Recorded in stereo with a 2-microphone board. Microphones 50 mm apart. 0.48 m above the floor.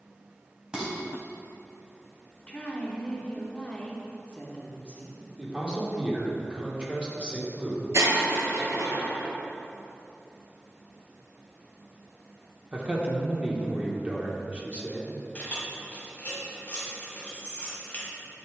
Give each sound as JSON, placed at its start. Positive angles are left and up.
{"t": 0.7, "sound": "dishes clattering", "side_deg": -15, "distance_m": 1.9}
{"t": 2.5, "sound": "a woman speaking", "side_deg": 20, "distance_m": 1.0}
{"t": 5.4, "sound": "a man speaking", "side_deg": -20, "distance_m": 1.2}
{"t": 7.9, "sound": "breaking glass", "side_deg": -70, "distance_m": 1.1}
{"t": 12.7, "sound": "a man speaking", "side_deg": -25, "distance_m": 0.9}
{"t": 15.3, "sound": "keys jangling", "side_deg": 25, "distance_m": 1.7}